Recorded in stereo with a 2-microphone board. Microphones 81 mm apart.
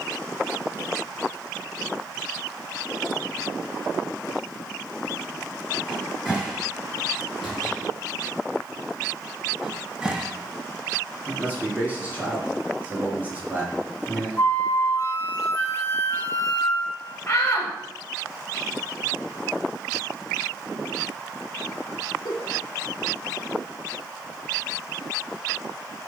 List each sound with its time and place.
5.9 s a cupboard door: 5° right (ahead or behind), 3 m
9.6 s a cupboard door: 15° right (ahead or behind), 1.5 m
11.2 s a man speaking: 20° right (ahead or behind), 3 m
14.4 s a flute: 35° left (ahead or behind), 1.3 m
17.3 s a shout: 30° left (ahead or behind), 1.6 m
22.2 s a giggle: 80° left, 0.9 m